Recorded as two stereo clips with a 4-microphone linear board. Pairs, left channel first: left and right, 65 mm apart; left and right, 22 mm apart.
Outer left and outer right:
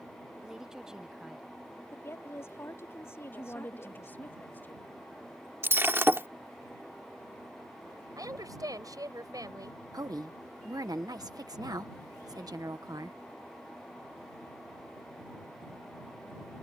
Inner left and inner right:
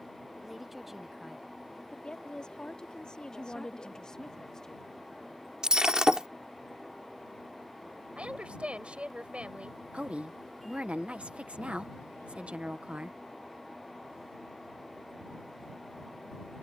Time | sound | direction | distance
0.4 | a woman speaking | 10° right (ahead or behind) | ?
1.9 | a woman speaking | 40° left (ahead or behind) | ?
3.3 | a woman speaking | 30° left (ahead or behind) | ?
5.6 | breaking glass | 40° right (ahead or behind) | ?
8.2 | a woman speaking | 70° right (ahead or behind) | ?
9.9 | a woman speaking | 80° right | ?